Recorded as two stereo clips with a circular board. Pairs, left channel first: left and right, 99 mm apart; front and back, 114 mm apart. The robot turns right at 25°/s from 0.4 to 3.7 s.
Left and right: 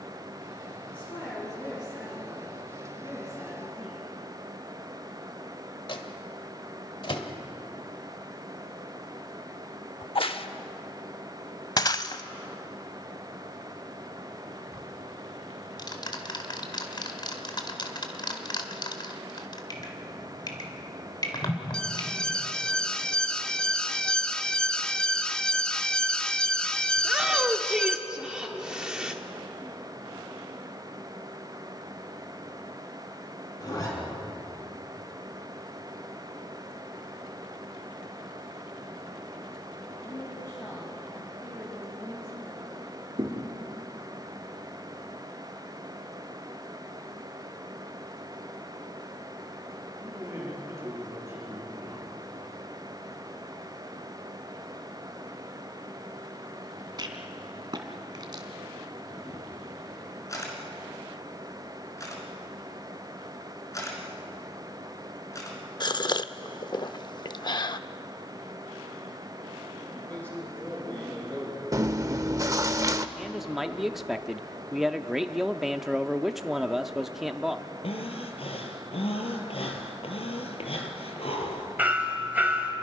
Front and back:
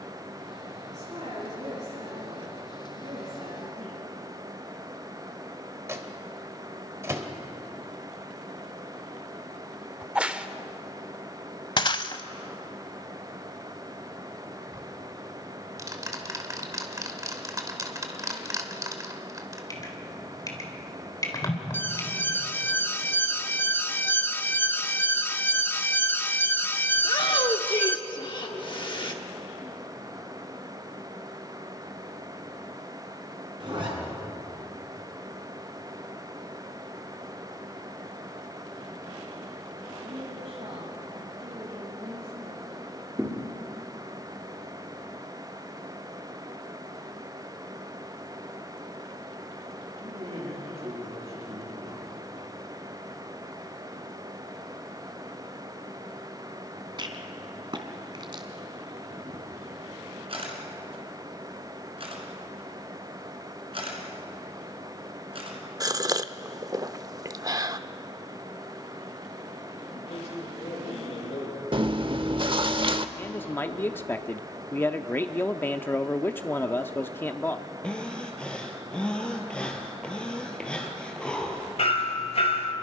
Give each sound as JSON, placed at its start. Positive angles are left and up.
{"t": 0.9, "sound": "a woman speaking", "azimuth_deg": 120, "distance_m": 7.5}
{"t": 5.9, "sound": "a microwave", "azimuth_deg": 115, "distance_m": 1.5}
{"t": 10.0, "sound": "a crack", "azimuth_deg": 100, "distance_m": 0.8}
{"t": 11.8, "sound": "breaking glass", "azimuth_deg": 45, "distance_m": 0.7}
{"t": 14.7, "sound": "ticking", "azimuth_deg": 125, "distance_m": 1.8}
{"t": 19.7, "sound": "dripping", "azimuth_deg": 50, "distance_m": 2.5}
{"t": 21.7, "sound": "an alarm", "azimuth_deg": 25, "distance_m": 0.7}
{"t": 27.0, "sound": "a shout", "azimuth_deg": -10, "distance_m": 0.9}
{"t": 33.6, "sound": "a zipper", "azimuth_deg": 140, "distance_m": 5.5}
{"t": 40.0, "sound": "a woman speaking", "azimuth_deg": 155, "distance_m": 3.0}
{"t": 43.2, "sound": "a thud", "azimuth_deg": -100, "distance_m": 3.5}
{"t": 50.0, "sound": "a man speaking", "azimuth_deg": -150, "distance_m": 7.5}
{"t": 57.0, "sound": "a rattle", "azimuth_deg": -130, "distance_m": 1.8}
{"t": 59.1, "sound": "a camera shutter", "azimuth_deg": 145, "distance_m": 4.0}
{"t": 65.8, "sound": "a gasp", "azimuth_deg": 125, "distance_m": 0.5}
{"t": 69.9, "sound": "a man speaking", "azimuth_deg": 15, "distance_m": 9.5}
{"t": 71.7, "sound": "chewing", "azimuth_deg": -140, "distance_m": 0.7}
{"t": 73.2, "sound": "a man speaking", "azimuth_deg": -10, "distance_m": 0.6}
{"t": 77.8, "sound": "breathing", "azimuth_deg": 80, "distance_m": 2.5}
{"t": 81.8, "sound": "hammering", "azimuth_deg": -20, "distance_m": 2.5}